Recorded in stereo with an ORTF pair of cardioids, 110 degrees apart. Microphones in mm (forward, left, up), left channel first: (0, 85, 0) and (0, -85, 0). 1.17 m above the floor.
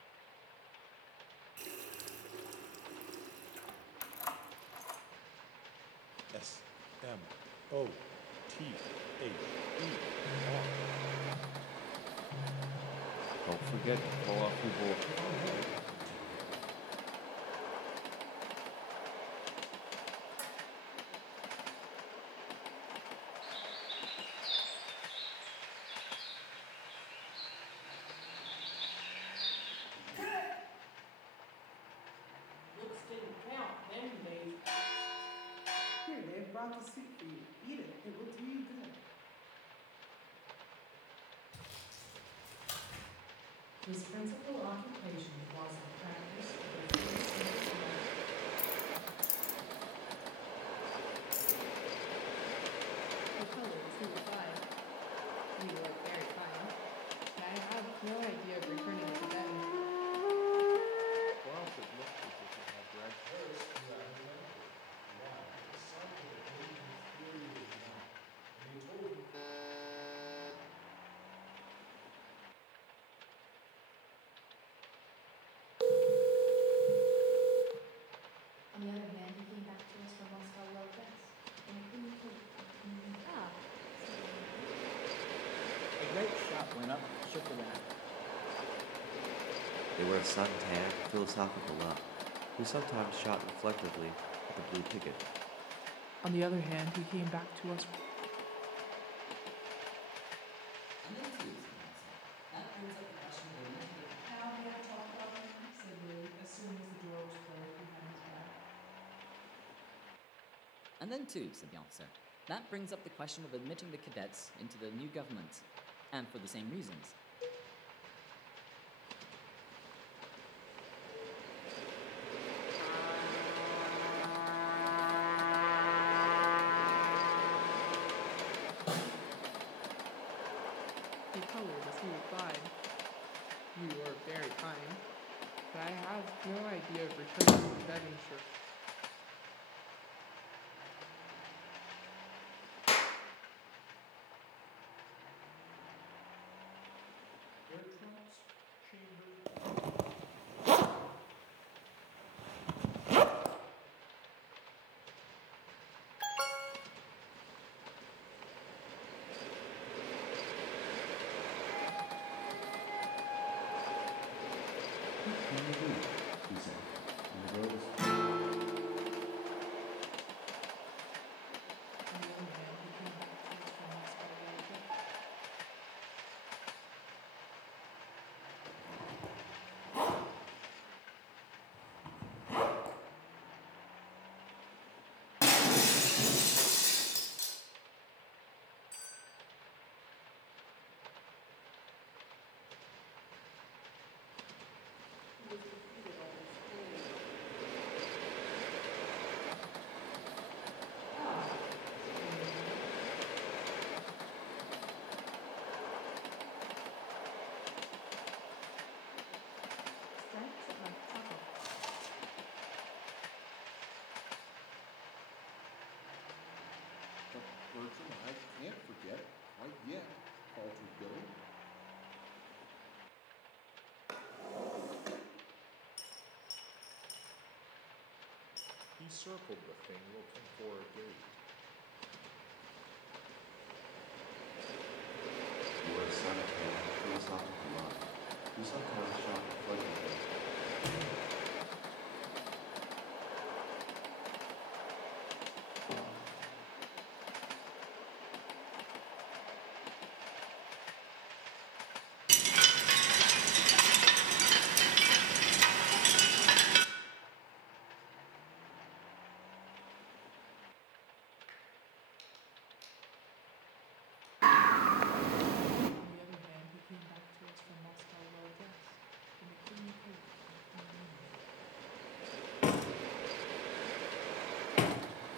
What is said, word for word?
S M O T H E R. Don't forget to pull off your board. Looks didn't count them days. Here, they've brought the soup for you. Eat it. It will do you good. His principal occupation was the practice of the free The colors he would buy. You look very fine. I have no idea of returning to them. Well, it looks as if you have red. First, you have a number. Now, the sun of the baby's period is now. And you told me. On the other hand, he came back to us from Moscow well dressed. And I couldn't take Ah. A great shout went up, shook around. They were a sun-tanned, philosophical lot, who sometimes shot reflectively at the blue picket. On the other hand, he came back to us. And then too, that brings up the question of how we ever talk about him, said Lily, as soon as the door was closed behind his back. And then too, said the officer, that brings up the question of admitting the cadets into the new government, and for the same reasons. He colored as he replied, "You are very kind, but I have no idea of returning to Bedfordshire." Bertram's chamber. What can you do? He said, and the rose. On the other hand, he came back to us from Moscow very quick. Bertram, I can't forget quite yet, faltered Billy. He circled the thing, looking for a gate. You are a son of a philosophical mind, who sometimes shot reflectively.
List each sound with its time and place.
1.6 s a running tap: 50° right, 1.1 m
3.6 s keys jangling: 20° left, 1.1 m
6.3 s a man speaking: 45° right, 0.6 m
10.0 s a phone buzzing: 55° left, 5 m
13.5 s a man speaking: 35° left, 0.6 m
15.1 s a man speaking: 20° right, 5.5 m
20.4 s dishes clattering: 15° right, 1.0 m
23.4 s a bird: 5° left, 5 m
29.9 s a shout: 30° left, 7.5 m
32.8 s a woman speaking: 30° left, 5 m
34.6 s a bell: 50° left, 3 m
36.1 s a woman speaking: 20° left, 2.5 m
41.5 s sawing: 45° left, 4.5 m
43.9 s a woman speaking: 35° right, 4.5 m
46.9 s boiling: 65° right, 0.8 m
48.6 s keys jangling: 55° left, 1.0 m
53.4 s a woman speaking: 50° left, 1.8 m
58.6 s a flute: 35° left, 0.8 m
61.4 s a man speaking: 25° left, 1.1 m
63.3 s a man speaking: 40° right, 7.5 m
69.3 s a buzzer: 10° left, 1.7 m
75.8 s a phone ringing: 30° right, 1.0 m
78.7 s a woman speaking: 25° right, 5.5 m
83.2 s a woman speaking: 60° right, 1.2 m
86.0 s a man speaking: 15° right, 1.3 m
90.0 s a man speaking: 55° right, 0.8 m
96.2 s a woman speaking: 10° right, 0.6 m
98.0 s a clink: 20° right, 6.5 m
101.0 s a man speaking: 40° left, 6 m
104.3 s a woman speaking: 40° right, 6 m
111.0 s a man speaking: straight ahead, 0.6 m
117.4 s a cowbell: 65° left, 1.1 m
121.1 s a cowbell: straight ahead, 3 m
122.8 s a trumpet: 65° left, 1.3 m
128.9 s a snare drum: 35° left, 7 m
131.3 s a woman speaking: 5° left, 0.8 m
137.4 s a door slam: 35° left, 0.7 m
142.9 s a clap: 35° left, 1.0 m
147.7 s a man speaking: 65° left, 2.5 m
149.5 s a zipper: 40° right, 0.7 m
156.2 s an alarm: 5° right, 1.1 m
161.7 s a flute: 70° right, 4.5 m
165.2 s a man speaking: 70° left, 1.3 m
168.0 s a guitar: 5° left, 1.1 m
172.1 s a woman speaking: 70° right, 1.6 m
174.9 s a piano: 20° right, 3 m
178.7 s a zipper: 15° left, 3 m
185.4 s breaking glass: 20° left, 4 m
188.9 s a bell: 5° left, 4 m
195.4 s a woman speaking: 10° left, 3.5 m
201.1 s a woman speaking: 15° right, 4 m
210.2 s a woman speaking: 65° left, 0.9 m
211.6 s chewing: 5° left, 1.5 m
217.3 s a man speaking: 35° left, 1.7 m
224.1 s a drawer: 20° right, 2 m
226.0 s a dropped coin: 40° left, 6.5 m
229.0 s a man speaking: 30° right, 1.3 m
235.8 s a man speaking: 30° right, 2.5 m
240.8 s a thud: 50° left, 5.5 m
245.9 s a piano: 40° left, 0.9 m
252.3 s a chime: 45° right, 0.6 m
261.5 s a crack: 40° right, 3 m
264.4 s a scream: 70° right, 1.6 m
266.0 s a woman speaking: 45° right, 1.5 m
272.6 s a door slam: 45° left, 0.9 m